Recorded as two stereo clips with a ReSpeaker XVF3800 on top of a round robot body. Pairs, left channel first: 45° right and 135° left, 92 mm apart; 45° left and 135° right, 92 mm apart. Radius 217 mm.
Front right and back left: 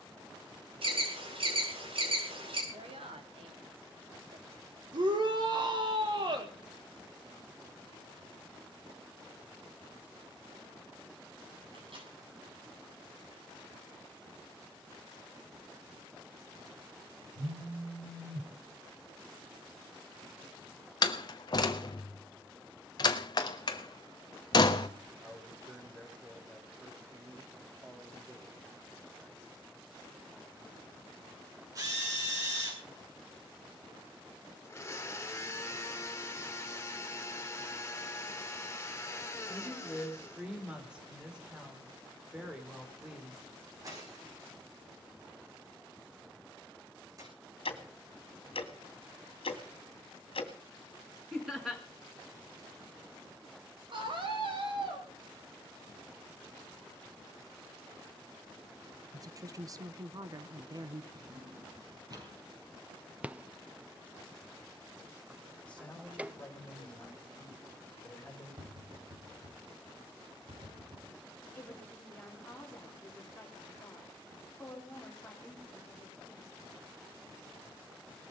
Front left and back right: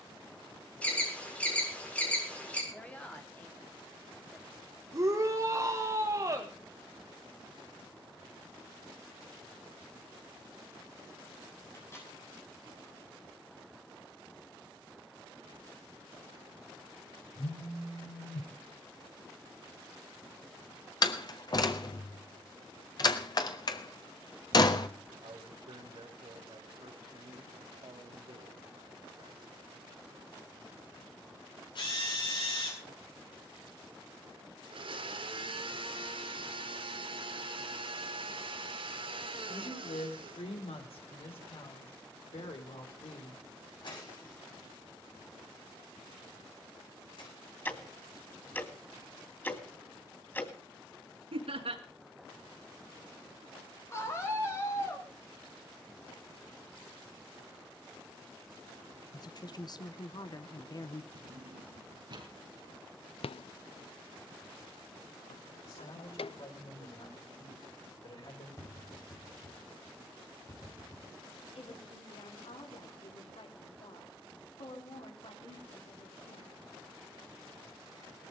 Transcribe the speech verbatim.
He lived three months in this town, very well pleased. Mister Tristram smoking harder, and there he Sally looked like a mini one, but it had been It was sitting down all right with the frightened dog, forlorn by instinct of its own.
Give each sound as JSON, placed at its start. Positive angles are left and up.
{"t": 0.8, "sound": "an alarm", "azimuth_deg": 120, "distance_m": 7.5}
{"t": 2.7, "sound": "a woman speaking", "azimuth_deg": 120, "distance_m": 3.0}
{"t": 4.9, "sound": "a shout", "azimuth_deg": 170, "distance_m": 2.5}
{"t": 11.7, "sound": "a microwave", "azimuth_deg": 105, "distance_m": 8.5}
{"t": 17.4, "sound": "a phone buzzing", "azimuth_deg": 85, "distance_m": 6.0}
{"t": 21.0, "sound": "a door slam", "azimuth_deg": 0, "distance_m": 1.1}
{"t": 25.2, "sound": "a man speaking", "azimuth_deg": -170, "distance_m": 5.5}
{"t": 31.8, "sound": "a drill", "azimuth_deg": 80, "distance_m": 8.5}
{"t": 34.6, "sound": "a blender", "azimuth_deg": -110, "distance_m": 2.5}
{"t": 39.5, "sound": "a woman speaking", "azimuth_deg": 55, "distance_m": 5.0}
{"t": 43.8, "sound": "breaking glass", "azimuth_deg": 80, "distance_m": 9.5}
{"t": 47.6, "sound": "ticking", "azimuth_deg": -25, "distance_m": 2.5}
{"t": 51.3, "sound": "laughter", "azimuth_deg": -140, "distance_m": 3.5}
{"t": 53.9, "sound": "a scream", "azimuth_deg": 105, "distance_m": 8.5}
{"t": 59.1, "sound": "a woman speaking", "azimuth_deg": 85, "distance_m": 1.5}
{"t": 61.1, "sound": "a drawer", "azimuth_deg": 180, "distance_m": 5.5}
{"t": 63.2, "sound": "a rattle", "azimuth_deg": 60, "distance_m": 0.5}
{"t": 65.7, "sound": "a man speaking", "azimuth_deg": 30, "distance_m": 7.0}
{"t": 68.6, "sound": "tapping", "azimuth_deg": 100, "distance_m": 7.5}
{"t": 71.5, "sound": "a woman speaking", "azimuth_deg": 25, "distance_m": 3.5}